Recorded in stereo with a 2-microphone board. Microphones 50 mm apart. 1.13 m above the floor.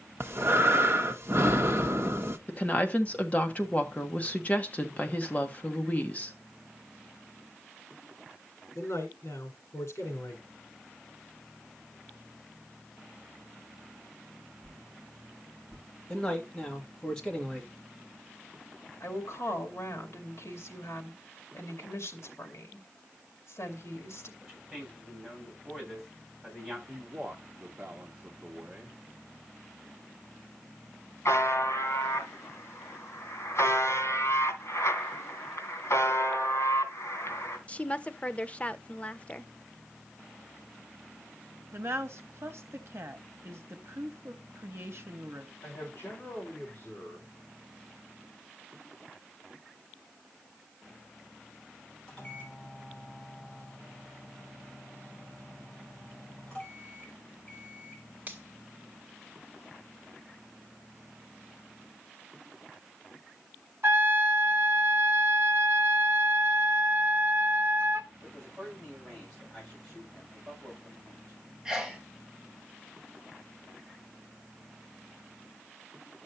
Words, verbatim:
The connivance of Doctor Walker was suggested by his love for Louise. Good night now, for it's getting late. Good night now, for it's getting late. I will call round in case you have any commissions for me, said he. Such things have been known before this, as a young... He walked the balance of the way. She must have heard their shouts and laughter. The mouse plus the cat is the proof of creation work. I have generally observed. It was accordingly arranged that I should shoot him a buffalo from the range.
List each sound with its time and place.
0.2 s breathing: 50° right (ahead or behind), 0.9 m
2.5 s a woman speaking: 30° left (ahead or behind), 1.4 m
8.8 s a man speaking: 70° left (ahead or behind), 4 m
14.6 s a whoosh: 20° left (ahead or behind), 7.5 m
16.1 s a man speaking: 15° left (ahead or behind), 2 m
19.0 s a woman speaking: 65° left (ahead or behind), 2.5 m
24.4 s a man speaking: 10° right (ahead or behind), 8 m
26.9 s a man speaking: 30° right (ahead or behind), 1.6 m
31.2 s a buzzer: 65° left (ahead or behind), 2.5 m
37.7 s a woman speaking: 25° left (ahead or behind), 0.6 m
41.7 s a woman speaking: 55° right (ahead or behind), 1.1 m
45.6 s a man speaking: 35° left (ahead or behind), 4.5 m
52.1 s a microwave: 25° left (ahead or behind), 3.5 m
58.3 s a finger snap: 30° right (ahead or behind), 1.8 m
63.8 s a trumpet: 50° right (ahead or behind), 1.3 m
68.2 s a man speaking: centre (ahead or behind), 6 m
71.7 s a sneeze: 10° right (ahead or behind), 1.2 m